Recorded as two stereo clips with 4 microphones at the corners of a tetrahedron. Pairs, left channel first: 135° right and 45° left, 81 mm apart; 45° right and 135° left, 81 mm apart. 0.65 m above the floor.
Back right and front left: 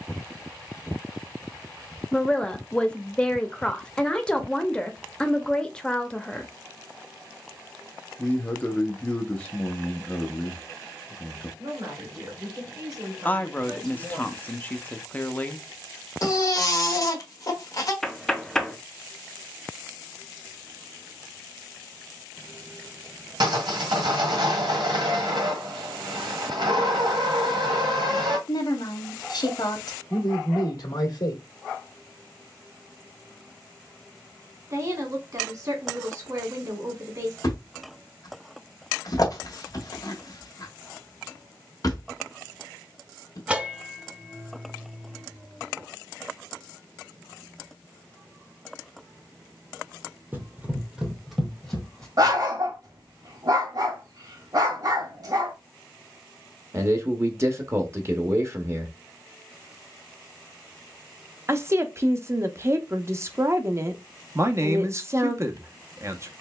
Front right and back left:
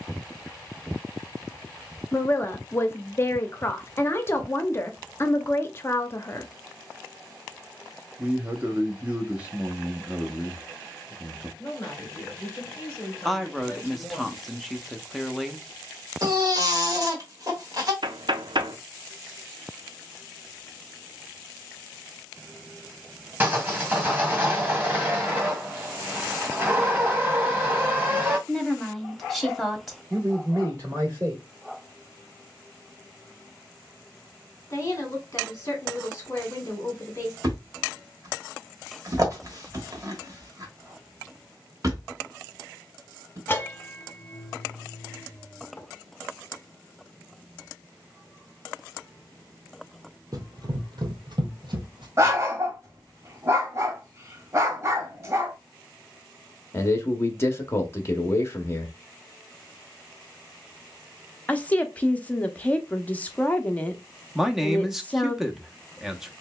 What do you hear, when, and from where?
2.1 s a woman speaking: 65° right, 0.6 m
8.2 s a man speaking: 175° left, 0.6 m
11.6 s a woman speaking: 10° left, 2.5 m
13.2 s a woman speaking: 130° right, 0.5 m
16.2 s a baby crying: straight behind, 1.2 m
18.0 s knocking: 140° left, 0.5 m
23.4 s sawing: 65° left, 1.6 m
28.5 s a woman speaking: 130° right, 1.0 m
30.1 s a man speaking: 175° right, 1.6 m
34.7 s a woman speaking: 5° left, 1.9 m
37.4 s a thud: straight behind, 1.1 m
43.5 s a bell: 20° right, 0.5 m
50.3 s running footsteps: 105° left, 1.1 m; by 52.1 s 150° left, 1.6 m
52.2 s a dog barking: 80° left, 1.0 m
56.7 s a man speaking: straight ahead, 0.8 m
61.5 s a woman speaking: 15° left, 0.6 m
64.3 s a man speaking: 50° left, 0.6 m